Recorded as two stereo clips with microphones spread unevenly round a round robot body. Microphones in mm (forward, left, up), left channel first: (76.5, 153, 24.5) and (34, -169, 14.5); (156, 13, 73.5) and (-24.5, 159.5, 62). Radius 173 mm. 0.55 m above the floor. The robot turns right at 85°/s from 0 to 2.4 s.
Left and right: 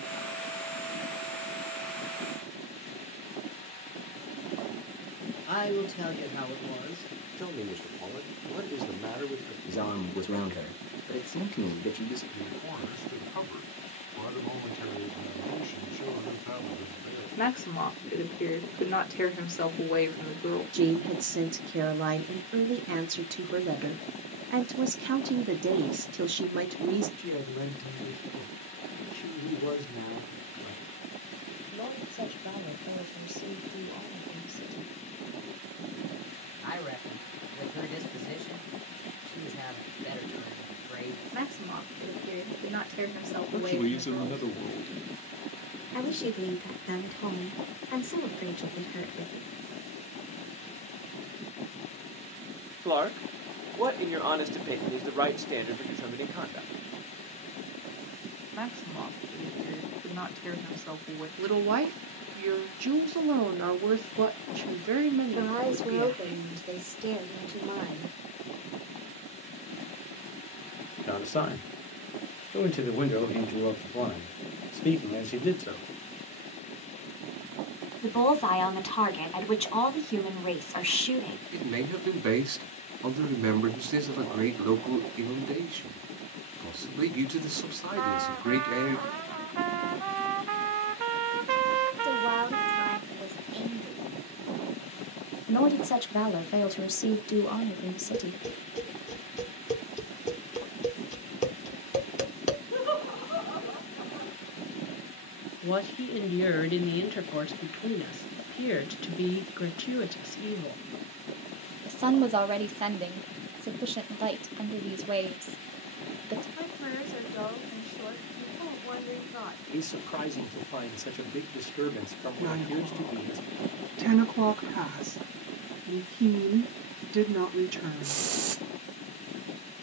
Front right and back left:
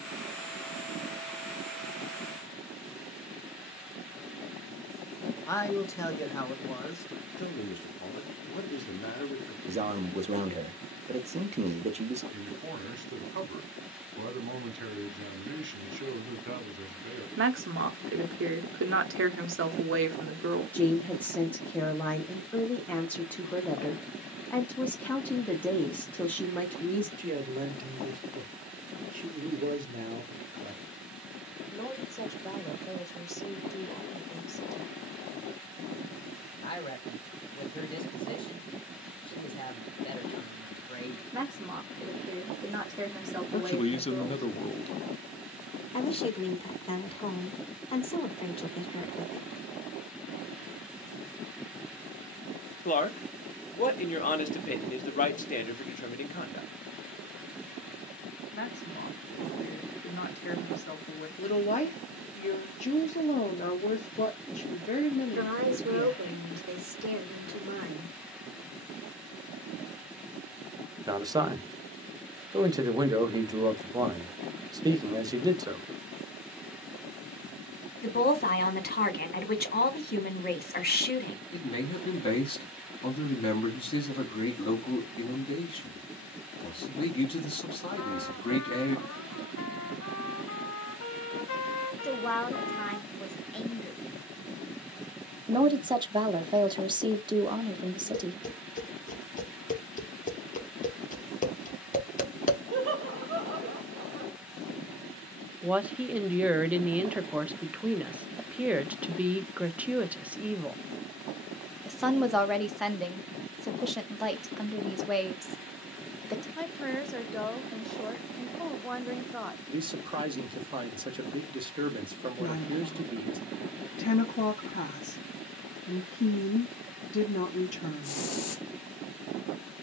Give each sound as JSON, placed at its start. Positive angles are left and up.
{"t": 5.5, "sound": "a man speaking", "azimuth_deg": 35, "distance_m": 1.3}
{"t": 7.4, "sound": "a man speaking", "azimuth_deg": -10, "distance_m": 1.0}
{"t": 9.7, "sound": "a man speaking", "azimuth_deg": 125, "distance_m": 0.9}
{"t": 12.3, "sound": "a man speaking", "azimuth_deg": 115, "distance_m": 1.3}
{"t": 17.4, "sound": "a woman speaking", "azimuth_deg": 145, "distance_m": 1.0}
{"t": 20.7, "sound": "a woman speaking", "azimuth_deg": -120, "distance_m": 0.7}
{"t": 27.2, "sound": "a man speaking", "azimuth_deg": 100, "distance_m": 1.2}
{"t": 31.7, "sound": "a woman speaking", "azimuth_deg": 40, "distance_m": 2.0}
{"t": 36.6, "sound": "a man speaking", "azimuth_deg": 30, "distance_m": 2.5}
{"t": 41.3, "sound": "a woman speaking", "azimuth_deg": -155, "distance_m": 1.5}
{"t": 43.5, "sound": "a man speaking", "azimuth_deg": 20, "distance_m": 0.7}
{"t": 45.9, "sound": "a woman speaking", "azimuth_deg": 30, "distance_m": 1.9}
{"t": 52.9, "sound": "a man speaking", "azimuth_deg": -30, "distance_m": 1.1}
{"t": 58.5, "sound": "a woman speaking", "azimuth_deg": -5, "distance_m": 1.5}
{"t": 61.4, "sound": "a woman speaking", "azimuth_deg": -95, "distance_m": 0.9}
{"t": 65.3, "sound": "a woman speaking", "azimuth_deg": -170, "distance_m": 1.6}
{"t": 71.1, "sound": "a man speaking", "azimuth_deg": 105, "distance_m": 0.8}
{"t": 78.0, "sound": "a woman speaking", "azimuth_deg": 10, "distance_m": 1.9}
{"t": 81.5, "sound": "a man speaking", "azimuth_deg": -100, "distance_m": 1.7}
{"t": 88.0, "sound": "a trumpet", "azimuth_deg": -90, "distance_m": 0.6}
{"t": 92.0, "sound": "a woman speaking", "azimuth_deg": -125, "distance_m": 0.7}
{"t": 95.5, "sound": "a woman speaking", "azimuth_deg": 80, "distance_m": 1.2}
{"t": 98.1, "sound": "tapping", "azimuth_deg": 15, "distance_m": 1.3}
{"t": 102.7, "sound": "laughter", "azimuth_deg": 130, "distance_m": 1.1}
{"t": 105.6, "sound": "a woman speaking", "azimuth_deg": 65, "distance_m": 0.7}
{"t": 111.8, "sound": "a woman speaking", "azimuth_deg": -135, "distance_m": 0.6}
{"t": 116.5, "sound": "a woman speaking", "azimuth_deg": 50, "distance_m": 1.2}
{"t": 119.7, "sound": "a man speaking", "azimuth_deg": 120, "distance_m": 1.1}
{"t": 122.4, "sound": "a woman speaking", "azimuth_deg": -80, "distance_m": 0.9}
{"t": 128.0, "sound": "a hiss", "azimuth_deg": -55, "distance_m": 0.6}